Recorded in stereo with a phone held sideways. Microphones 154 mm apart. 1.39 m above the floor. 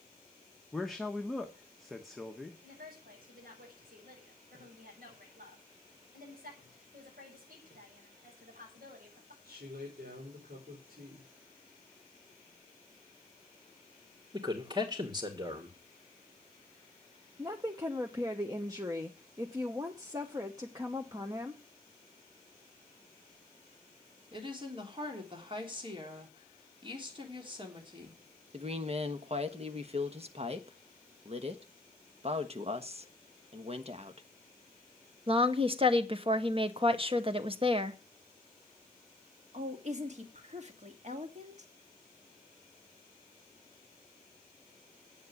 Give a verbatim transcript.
"Where shall we look?" said Sylvie. In the first place, he did not wish to see Lydia, for whom he had no great love. And in the second, he was afraid to speak to Diana as to the possibility of the father. She laid down the cup of tea. "We couldn't catch him," said Durham. "Nothing can repair the injury if you once suffer it to come upon him." "It is in the heart of the High Sierra, east of Yosemite." The green man quietly refilled his pipe, lit it, bowed to us, and went out. Long he studied before he made quite sure that it was there. "Oh, isn't he perfectly elegant?"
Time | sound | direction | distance
0.7 | a man speaking | centre (ahead or behind) | 1.2 m
2.6 | a woman speaking | 70° right (ahead or behind) | 7.5 m
9.4 | a woman speaking | 90° right | 5.5 m
14.3 | a man speaking | 35° right (ahead or behind) | 1.9 m
17.4 | a woman speaking | 25° right (ahead or behind) | 0.9 m
24.3 | a woman speaking | 30° right (ahead or behind) | 3.5 m
28.5 | a woman speaking | 40° right (ahead or behind) | 1.3 m
35.3 | a woman speaking | 35° right (ahead or behind) | 1.2 m
39.5 | a woman speaking | 50° right (ahead or behind) | 2 m